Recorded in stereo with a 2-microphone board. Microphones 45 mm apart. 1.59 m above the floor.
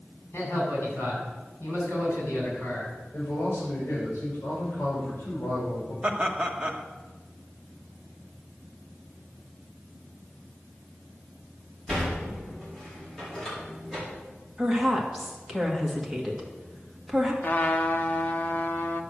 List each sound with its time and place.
0.3 s a man speaking: 60° left (ahead or behind), 6.5 m
3.1 s a man speaking: 55° left (ahead or behind), 6.5 m
6.0 s laughter: 20° right (ahead or behind), 1.6 m
11.9 s a sliding door: 10° left (ahead or behind), 4.5 m
14.6 s a woman speaking: 5° right (ahead or behind), 1.8 m
17.4 s a trumpet: 40° left (ahead or behind), 0.8 m